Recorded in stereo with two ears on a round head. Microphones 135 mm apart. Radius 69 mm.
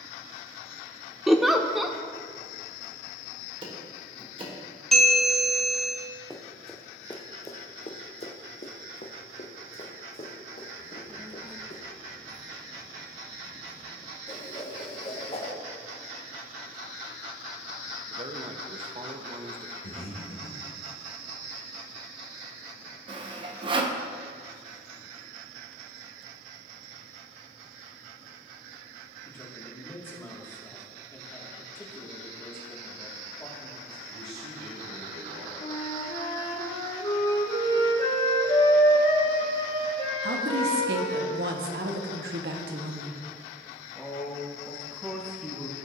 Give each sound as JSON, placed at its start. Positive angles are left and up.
{"t": 1.3, "sound": "a giggle", "side_deg": 0, "distance_m": 0.6}
{"t": 3.6, "sound": "ticking", "side_deg": -35, "distance_m": 1.8}
{"t": 4.9, "sound": "a bell", "side_deg": 0, "distance_m": 2.5}
{"t": 6.3, "sound": "running footsteps", "side_deg": -5, "distance_m": 1.7}
{"t": 10.8, "sound": "a child speaking", "side_deg": -10, "distance_m": 1.1}
{"t": 14.3, "sound": "a whoosh", "side_deg": 40, "distance_m": 1.8}
{"t": 18.1, "sound": "a man speaking", "side_deg": -35, "distance_m": 0.8}
{"t": 19.8, "sound": "breathing", "side_deg": 65, "distance_m": 1.8}
{"t": 23.1, "sound": "sawing", "side_deg": -35, "distance_m": 0.8}
{"t": 29.2, "sound": "a man speaking", "side_deg": 15, "distance_m": 1.9}
{"t": 34.1, "sound": "a man speaking", "side_deg": -75, "distance_m": 2.5}
{"t": 35.6, "sound": "a flute", "side_deg": 35, "distance_m": 1.6}
{"t": 40.2, "sound": "a woman speaking", "side_deg": -80, "distance_m": 1.3}
{"t": 44.0, "sound": "a man speaking", "side_deg": 0, "distance_m": 1.4}